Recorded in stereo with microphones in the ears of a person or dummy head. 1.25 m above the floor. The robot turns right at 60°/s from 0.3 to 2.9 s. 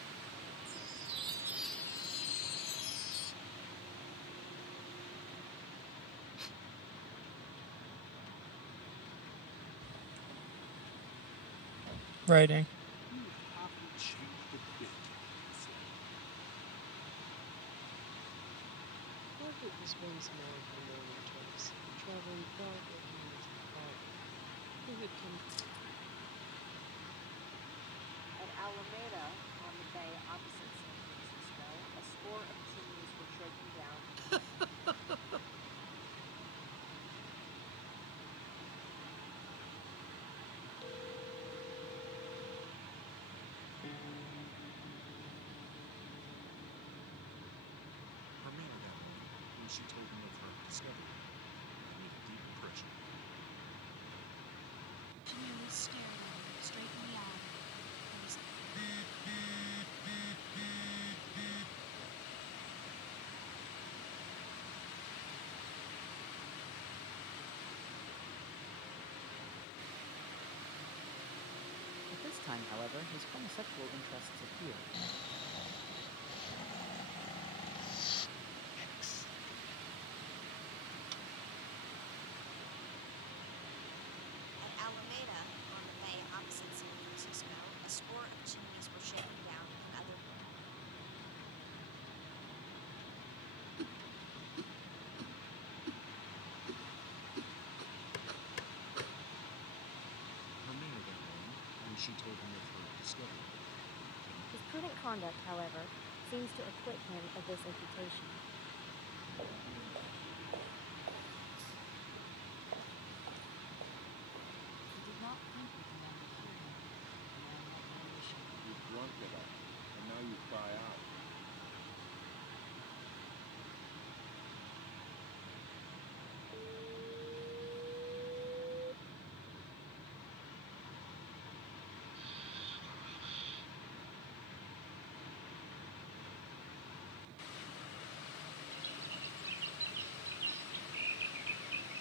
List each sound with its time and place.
0.7 s a chime: 60° right; by 3.3 s 75° left
6.4 s a gasp: 5° right (ahead or behind)
9.8 s writing: 50° right (ahead or behind)
13.1 s a man speaking: 80° left
19.4 s a woman speaking: 40° right (ahead or behind)
25.5 s scissors: 70° left (ahead or behind)
28.4 s a woman speaking: 10° right (ahead or behind)
34.2 s laughter: 70° right (ahead or behind)
40.8 s a phone ringing: 30° left (ahead or behind)
43.8 s a piano: 35° left (ahead or behind)
48.4 s a man speaking: 80° right
55.3 s a woman speaking: 85° right
58.5 s a phone buzzing: 35° left (ahead or behind)
72.1 s a man speaking: 20° right (ahead or behind)
74.9 s snoring: 25° left (ahead or behind)
78.8 s whispering: 40° left (ahead or behind)
81.1 s a clap: 55° right (ahead or behind)
84.6 s a woman speaking: 70° right (ahead or behind)
89.2 s a door slam: 30° right (ahead or behind)
93.8 s a whoosh: 55° right (ahead or behind)
98.1 s hammering: 65° left (ahead or behind)
100.6 s a man speaking: 50° left (ahead or behind)
104.5 s a woman speaking: 15° left (ahead or behind)
109.3 s footsteps: 5° right (ahead or behind); by 115.7 s 70° right (ahead or behind)
115.0 s a woman speaking: 70° left (ahead or behind)
118.6 s a man speaking: 45° right (ahead or behind)
126.5 s an alarm: 30° right (ahead or behind)
132.1 s a shout: 30° right (ahead or behind)
138.7 s a bird: 15° right (ahead or behind)